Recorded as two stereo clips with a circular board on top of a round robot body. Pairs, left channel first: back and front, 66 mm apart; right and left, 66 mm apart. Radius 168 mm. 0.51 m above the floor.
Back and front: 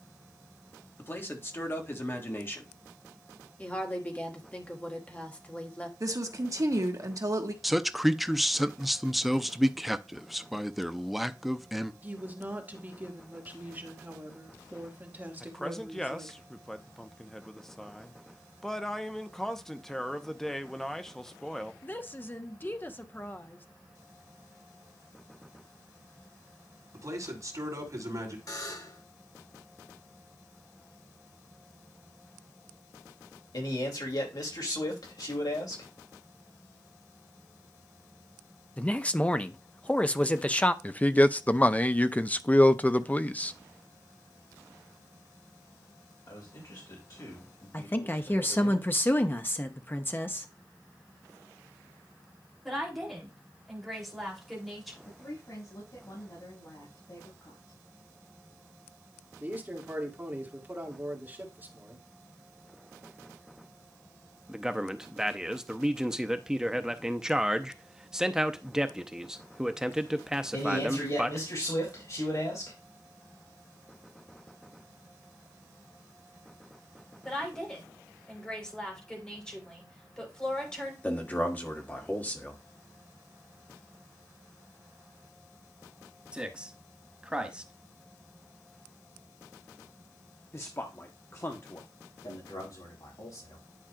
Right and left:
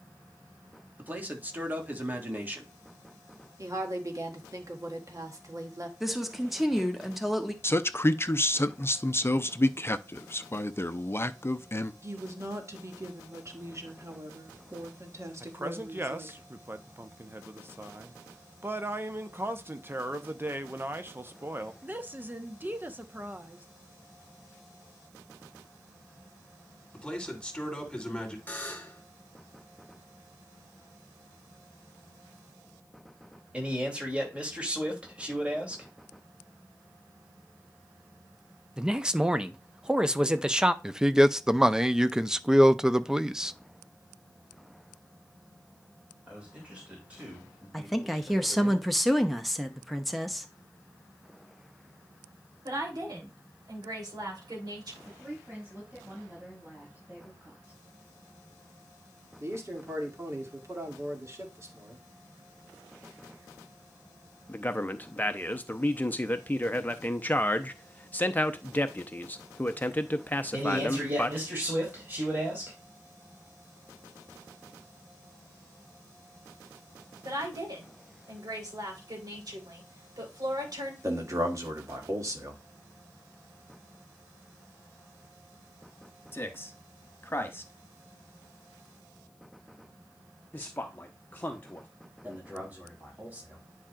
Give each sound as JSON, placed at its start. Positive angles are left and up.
{"t": 1.0, "sound": "a man speaking", "azimuth_deg": 145, "distance_m": 1.6}
{"t": 3.6, "sound": "a woman speaking", "azimuth_deg": 115, "distance_m": 1.8}
{"t": 6.0, "sound": "a woman speaking", "azimuth_deg": 5, "distance_m": 1.4}
{"t": 7.6, "sound": "a man speaking", "azimuth_deg": -85, "distance_m": 0.7}
{"t": 12.0, "sound": "a woman speaking", "azimuth_deg": 55, "distance_m": 1.7}
{"t": 15.4, "sound": "a man speaking", "azimuth_deg": 100, "distance_m": 0.8}
{"t": 21.8, "sound": "a woman speaking", "azimuth_deg": 140, "distance_m": 1.0}
{"t": 26.9, "sound": "a man speaking", "azimuth_deg": -15, "distance_m": 2.5}
{"t": 28.5, "sound": "a buzzer", "azimuth_deg": -150, "distance_m": 1.3}
{"t": 33.5, "sound": "a man speaking", "azimuth_deg": 165, "distance_m": 2.5}
{"t": 38.8, "sound": "a man speaking", "azimuth_deg": 150, "distance_m": 0.8}
{"t": 40.8, "sound": "a man speaking", "azimuth_deg": 160, "distance_m": 0.7}
{"t": 46.3, "sound": "a man speaking", "azimuth_deg": 160, "distance_m": 2.0}
{"t": 47.7, "sound": "a woman speaking", "azimuth_deg": 180, "distance_m": 0.9}
{"t": 52.6, "sound": "a woman speaking", "azimuth_deg": 90, "distance_m": 3.0}
{"t": 55.0, "sound": "a woman speaking", "azimuth_deg": 150, "distance_m": 5.0}
{"t": 59.4, "sound": "a man speaking", "azimuth_deg": 55, "distance_m": 2.0}
{"t": 64.5, "sound": "a man speaking", "azimuth_deg": -70, "distance_m": 0.8}
{"t": 70.5, "sound": "a man speaking", "azimuth_deg": 150, "distance_m": 4.0}
{"t": 77.2, "sound": "a woman speaking", "azimuth_deg": 105, "distance_m": 3.5}
{"t": 81.0, "sound": "a man speaking", "azimuth_deg": 120, "distance_m": 2.0}
{"t": 86.3, "sound": "a man speaking", "azimuth_deg": -65, "distance_m": 1.5}
{"t": 90.5, "sound": "a man speaking", "azimuth_deg": -145, "distance_m": 1.0}
{"t": 92.2, "sound": "a man speaking", "azimuth_deg": 155, "distance_m": 6.0}